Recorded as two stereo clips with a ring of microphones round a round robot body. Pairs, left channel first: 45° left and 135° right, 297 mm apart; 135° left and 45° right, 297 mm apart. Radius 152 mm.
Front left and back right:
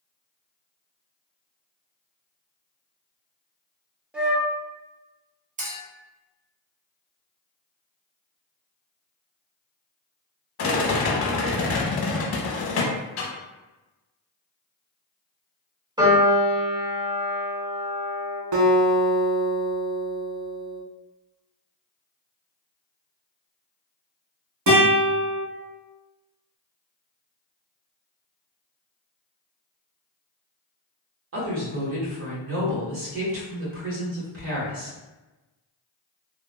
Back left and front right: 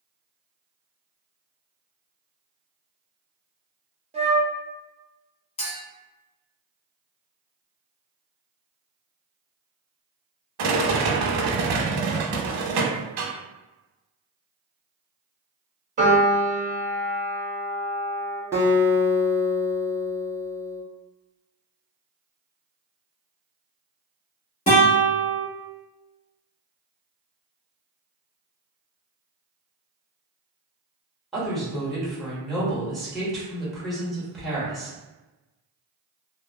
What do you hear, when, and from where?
4.1 s a flute: 55° right, 0.6 m
5.6 s a clink: 170° right, 0.9 m
10.6 s a rattle: 5° right, 0.5 m
16.0 s a piano: 75° right, 1.1 m
18.5 s a guitar: 125° right, 0.7 m
24.7 s a guitar: 155° right, 1.2 m
31.3 s a woman speaking: 135° right, 1.2 m